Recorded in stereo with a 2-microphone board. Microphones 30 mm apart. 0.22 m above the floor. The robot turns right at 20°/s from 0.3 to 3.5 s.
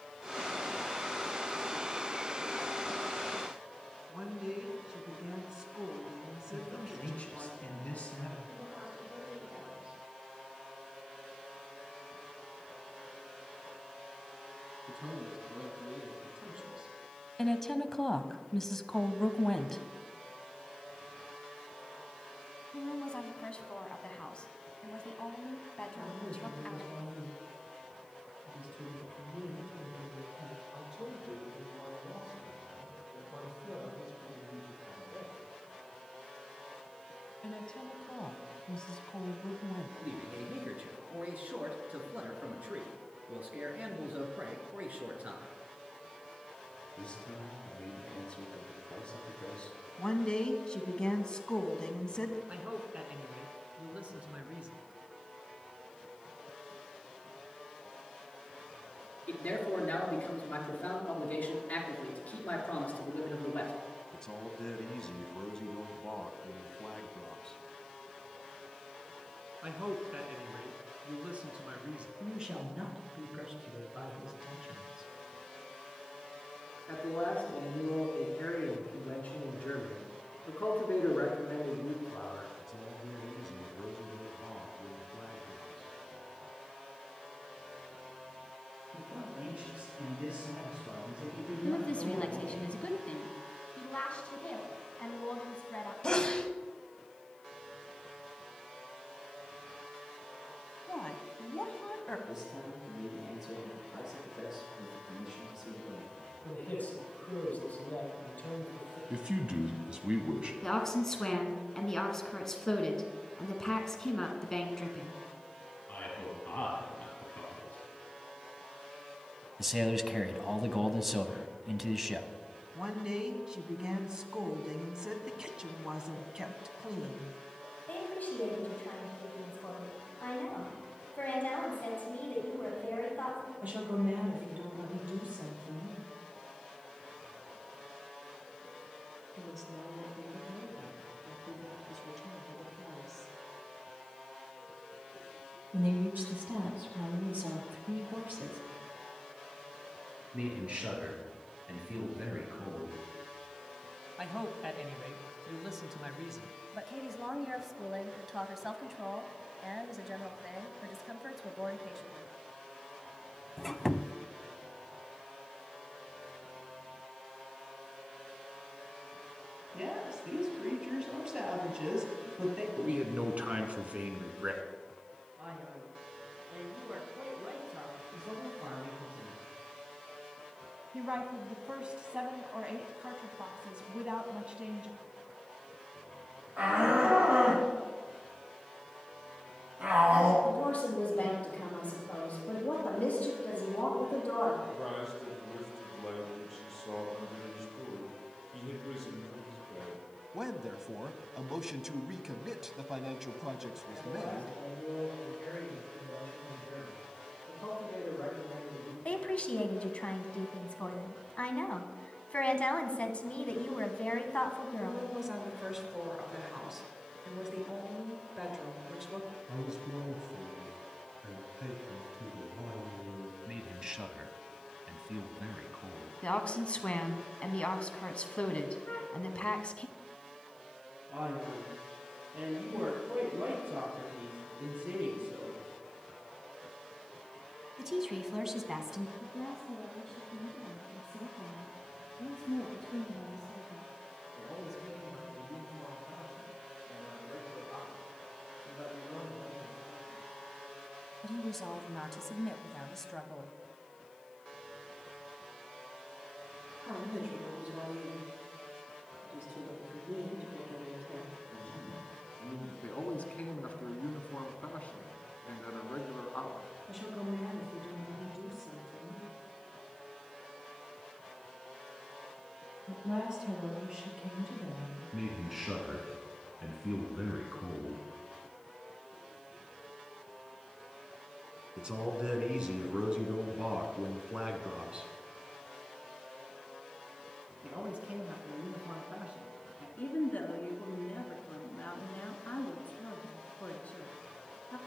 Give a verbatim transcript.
One day she began scolding and said the anxious and this matter. And at ten o'clock, Missus Colebrook went. The room was on the first floor of the house and was the only bedroom which looked out. And at ten o'clock, Missus Colebrook went. Leaving a handkerchief or a short to flutter from a tree will scare animals of prey for a short time. This time, the maiden answered that the price of the dress. One day, she began scolding and said, I hope, at any rate, you'll listen to my reason. It therefore now becomes my profound obligation actively to keep my promise to the women of the West. It's all dead easy if Rosie don't balk when the flag drops. I hope, at any rate, you'll listen to my reason. You shall not be persecuted by his attentions. At the last annual Agrarian Convention in Germany, the cultivator recommended wheat flour. It's all very easy if Rosie don't balk when the flag drops. He felt anxious and dissatisfied until he could not. This relaxation is a good thing. He lashed the hill and rolled his thread up. Why, what on earth? This time, the maiden answered in the price of the dress with permission to see the way. When the hips curves its neck and turned to the If you do as we wish. The oxen swam, and the ox carts floated, and the packs came up the bank dripping. I hope I am not the culprit. The sailors carried all the gold and silver into the ship. One day, she began scolding and said the kitchen wasn't kept clean. They appreciated you trying to keep things for me. I know. For Aunt Ellen said to me that you were very thoughtful. I shall go mad if you don't let me do something. It was now that they were married, and Rudolph was returned to the palace. When they reached the steps, Raoul saw three horses. Made him shudder and feel very cold. I hope, at any rate, you listen to my reason. But Katie's long year of schooling had taught her self-control, and, as a general thing, her discomforts were borne patiently. Yes, these creatures are savages, but they... We had no time for vain regret. I know. And you are quite right, Tom. The whole farming continued. He rifled the first seven or eight cartridge boxes without much danger. The horse was bound to come, I suppose, but what the mischief does he want with the dog? Surprised at the lifted light which he saw under his door, he had risen from his bed. When, therefore, a motion to recommit the financial projects was made, they appreciated you trying to do things for them. I know. For Aunt Ellen said to me that you were a very thoughtful girl. The room was on the first floor of the house, and was the only bedroom which looked... I was mindful and taken to the wine room. Made him shudder and feel very cold. The oxen swam, and the ox carts floated, and the packs came... I know. And you were quite right, Socrates, in saying so. The tea tree flourishes best in... The grass layer should be moving and so high. Once more between them and so high. They always came to the uniform fashion, and on a regular hour, so that we learned nothing. But he resolved not to submit without a struggle. How miserable was my evening. It was too late for me to make any attempt. They always came after a uniform fashion, and at a regular hour. I shall go mad if you don't let me do something. At last, however, she came to them. Made him shudder and feel very cold. It's all dead easy if Rosie don't balk when the flag drops. They always came after a uniform fashion. Even though you will never climb a mountain now, I will tell you for a joke.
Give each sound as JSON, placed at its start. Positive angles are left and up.
{"t": 4.1, "sound": "a woman speaking", "side_deg": -25, "distance_m": 2.5}
{"t": 6.5, "sound": "a man speaking", "side_deg": 45, "distance_m": 2.5}
{"t": 8.5, "sound": "a woman speaking", "side_deg": -35, "distance_m": 4.0}
{"t": 14.9, "sound": "a man speaking", "side_deg": -35, "distance_m": 5.5}
{"t": 17.4, "sound": "a woman speaking", "side_deg": 10, "distance_m": 1.0}
{"t": 22.7, "sound": "a woman speaking", "side_deg": 35, "distance_m": 1.4}
{"t": 25.9, "sound": "a woman speaking", "side_deg": -75, "distance_m": 5.0}
{"t": 30.7, "sound": "a man speaking", "side_deg": -25, "distance_m": 7.0}
{"t": 37.4, "sound": "a woman speaking", "side_deg": 30, "distance_m": 1.4}
{"t": 40.0, "sound": "a man speaking", "side_deg": -60, "distance_m": 3.0}
{"t": 47.0, "sound": "a man speaking", "side_deg": 30, "distance_m": 4.0}
{"t": 50.0, "sound": "a woman speaking", "side_deg": 30, "distance_m": 1.4}
{"t": 52.5, "sound": "a man speaking", "side_deg": -45, "distance_m": 2.0}
{"t": 59.3, "sound": "a man speaking", "side_deg": 55, "distance_m": 4.0}
{"t": 64.1, "sound": "a man speaking", "side_deg": 25, "distance_m": 1.3}
{"t": 69.6, "sound": "a man speaking", "side_deg": -50, "distance_m": 1.9}
{"t": 72.2, "sound": "a man speaking", "side_deg": -25, "distance_m": 3.0}
{"t": 76.9, "sound": "a man speaking", "side_deg": 60, "distance_m": 2.5}
{"t": 82.6, "sound": "a man speaking", "side_deg": -5, "distance_m": 2.0}
{"t": 88.9, "sound": "a man speaking", "side_deg": -50, "distance_m": 5.0}
{"t": 91.6, "sound": "a woman speaking", "side_deg": 45, "distance_m": 1.8}
{"t": 93.8, "sound": "a woman speaking", "side_deg": 45, "distance_m": 2.0}
{"t": 96.0, "sound": "a sneeze", "side_deg": 30, "distance_m": 1.2}
{"t": 100.9, "sound": "a woman speaking", "side_deg": 35, "distance_m": 1.4}
{"t": 102.3, "sound": "a man speaking", "side_deg": -20, "distance_m": 7.5}
{"t": 106.4, "sound": "a man speaking", "side_deg": 60, "distance_m": 6.5}
{"t": 109.1, "sound": "a man speaking", "side_deg": -40, "distance_m": 1.2}
{"t": 110.6, "sound": "a woman speaking", "side_deg": 15, "distance_m": 1.9}
{"t": 115.9, "sound": "a man speaking", "side_deg": 65, "distance_m": 4.5}
{"t": 119.6, "sound": "a man speaking", "side_deg": -10, "distance_m": 1.1}
{"t": 122.8, "sound": "a woman speaking", "side_deg": -25, "distance_m": 1.7}
{"t": 127.9, "sound": "a woman speaking", "side_deg": 60, "distance_m": 6.5}
{"t": 133.6, "sound": "a woman speaking", "side_deg": -60, "distance_m": 6.0}
{"t": 139.4, "sound": "a woman speaking", "side_deg": -5, "distance_m": 4.5}
{"t": 145.7, "sound": "a woman speaking", "side_deg": -75, "distance_m": 4.0}
{"t": 150.3, "sound": "a man speaking", "side_deg": -50, "distance_m": 4.0}
{"t": 154.2, "sound": "a man speaking", "side_deg": -15, "distance_m": 1.1}
{"t": 156.7, "sound": "a woman speaking", "side_deg": -15, "distance_m": 1.1}
{"t": 163.6, "sound": "a squeak", "side_deg": 0, "distance_m": 0.5}
{"t": 169.7, "sound": "a woman speaking", "side_deg": -35, "distance_m": 5.5}
{"t": 172.8, "sound": "a man speaking", "side_deg": -55, "distance_m": 1.9}
{"t": 175.4, "sound": "a man speaking", "side_deg": -55, "distance_m": 4.0}
{"t": 178.1, "sound": "a man speaking", "side_deg": -75, "distance_m": 5.5}
{"t": 180.9, "sound": "a woman speaking", "side_deg": -40, "distance_m": 1.2}
{"t": 186.6, "sound": "a shout", "side_deg": -75, "distance_m": 6.5}
{"t": 190.4, "sound": "a woman speaking", "side_deg": 45, "distance_m": 6.5}
{"t": 194.6, "sound": "a man speaking", "side_deg": 0, "distance_m": 5.5}
{"t": 200.3, "sound": "a man speaking", "side_deg": -15, "distance_m": 1.0}
{"t": 203.9, "sound": "a man speaking", "side_deg": 45, "distance_m": 6.0}
{"t": 209.1, "sound": "a woman speaking", "side_deg": 45, "distance_m": 1.5}
{"t": 214.8, "sound": "a woman speaking", "side_deg": -20, "distance_m": 3.0}
{"t": 219.5, "sound": "a man speaking", "side_deg": -25, "distance_m": 4.0}
{"t": 223.4, "sound": "a man speaking", "side_deg": -30, "distance_m": 1.2}
{"t": 226.2, "sound": "a woman speaking", "side_deg": 40, "distance_m": 1.3}
{"t": 228.9, "sound": "a flute", "side_deg": 55, "distance_m": 1.6}
{"t": 231.1, "sound": "a man speaking", "side_deg": -65, "distance_m": 5.5}
{"t": 237.8, "sound": "a woman speaking", "side_deg": -15, "distance_m": 1.9}
{"t": 239.2, "sound": "a woman speaking", "side_deg": 20, "distance_m": 3.0}
{"t": 244.3, "sound": "a man speaking", "side_deg": -10, "distance_m": 7.0}
{"t": 251.2, "sound": "a woman speaking", "side_deg": 10, "distance_m": 1.1}
{"t": 256.8, "sound": "a woman speaking", "side_deg": -60, "distance_m": 8.0}
{"t": 261.5, "sound": "a man speaking", "side_deg": 40, "distance_m": 7.5}
{"t": 262.8, "sound": "a man speaking", "side_deg": 55, "distance_m": 1.8}
{"t": 266.9, "sound": "a woman speaking", "side_deg": -15, "distance_m": 2.5}
{"t": 272.9, "sound": "a woman speaking", "side_deg": -30, "distance_m": 5.5}
{"t": 275.1, "sound": "a man speaking", "side_deg": -15, "distance_m": 2.0}
{"t": 281.8, "sound": "a man speaking", "side_deg": -35, "distance_m": 2.5}
{"t": 287.6, "sound": "a man speaking", "side_deg": -50, "distance_m": 2.0}
{"t": 290.0, "sound": "a woman speaking", "side_deg": 60, "distance_m": 2.5}